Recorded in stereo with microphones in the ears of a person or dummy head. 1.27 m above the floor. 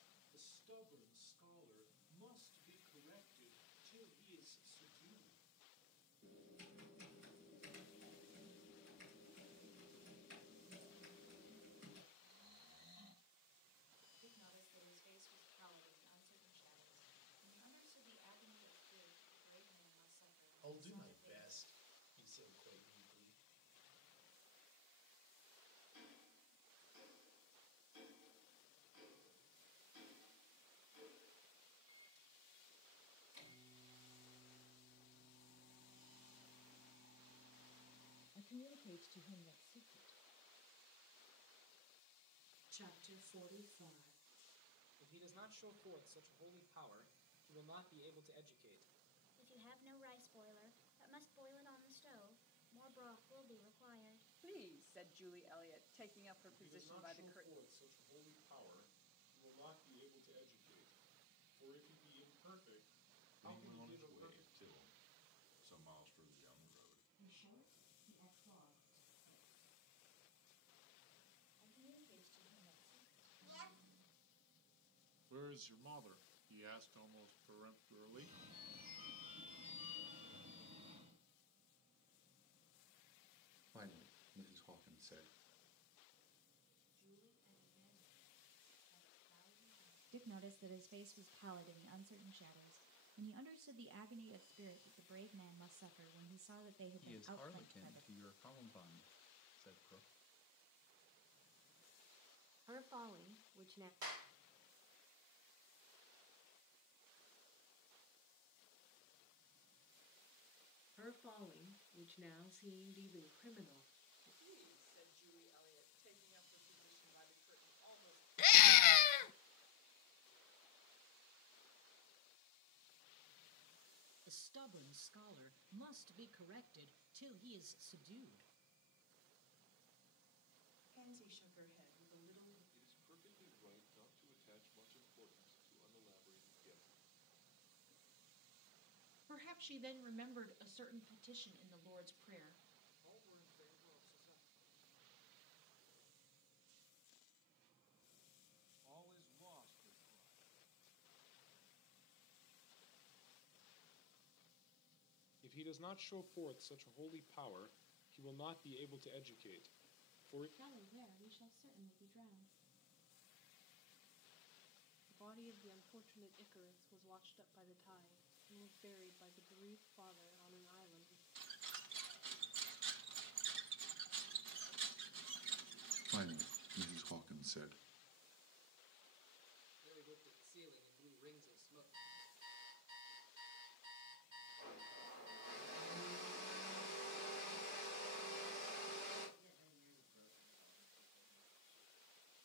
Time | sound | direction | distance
0.3 | a man speaking | 75° right (ahead or behind) | 8.5 m
6.2 | typing on a keyboard | 65° right (ahead or behind) | 7 m
12.1 | snoring | 50° right (ahead or behind) | 2.5 m
14.2 | a woman speaking | 85° right | 4 m
20.6 | a man speaking | 70° right (ahead or behind) | 4 m
25.9 | ticking | 75° right (ahead or behind) | 8.5 m
31.9 | a microwave | 75° right (ahead or behind) | 6 m
38.4 | a woman speaking | 20° left (ahead or behind) | 0.8 m
42.7 | a woman speaking | 60° right (ahead or behind) | 4.5 m
45.0 | a man speaking | 60° right (ahead or behind) | 1.6 m
49.4 | a woman speaking | 10° right (ahead or behind) | 1.2 m
54.4 | a woman speaking | 5° right (ahead or behind) | 0.5 m
56.5 | a man speaking | 75° right (ahead or behind) | 5 m
63.4 | a man speaking | 75° right (ahead or behind) | 2.5 m
67.2 | a woman speaking | 70° right (ahead or behind) | 7 m
71.6 | a woman speaking | 45° right (ahead or behind) | 4 m
73.4 | a child speaking | 60° right (ahead or behind) | 1.0 m
75.3 | a man speaking | 70° right (ahead or behind) | 0.8 m
78.1 | a phone ringing | 40° right (ahead or behind) | 1.7 m
83.7 | a man speaking | 15° right (ahead or behind) | 1.5 m
87.0 | a woman speaking | 65° right (ahead or behind) | 5.5 m
90.1 | a woman speaking | 70° right (ahead or behind) | 0.7 m
97.0 | a man speaking | 5° left (ahead or behind) | 1.0 m
102.7 | a woman speaking | 20° right (ahead or behind) | 0.8 m
104.0 | a clap | 65° right (ahead or behind) | 1.5 m
111.0 | a woman speaking | 10° right (ahead or behind) | 2.5 m
114.4 | a woman speaking | 75° right (ahead or behind) | 3 m
118.4 | a scream | 35° left (ahead or behind) | 0.7 m
124.3 | a man speaking | 65° right (ahead or behind) | 1.0 m
130.9 | a woman speaking | 85° right | 5 m
132.7 | a man speaking | 45° right (ahead or behind) | 2.5 m
139.3 | a woman speaking | 50° right (ahead or behind) | 1.5 m
143.0 | a man speaking | 80° right | 4 m
148.8 | a man speaking | 25° right (ahead or behind) | 1.1 m
155.4 | a man speaking | 25° left (ahead or behind) | 0.5 m
160.6 | a woman speaking | 60° right (ahead or behind) | 1.7 m
165.1 | a woman speaking | centre (ahead or behind) | 0.6 m
171.3 | a squeak | 60° right (ahead or behind) | 0.7 m
176.1 | a man speaking | 75° right (ahead or behind) | 0.9 m
179.8 | a man speaking | 60° right (ahead or behind) | 3.5 m
181.9 | an alarm clock | 75° right (ahead or behind) | 6.5 m
184.6 | a blender | 85° right | 5.5 m
189.4 | a man speaking | 65° right (ahead or behind) | 8.5 m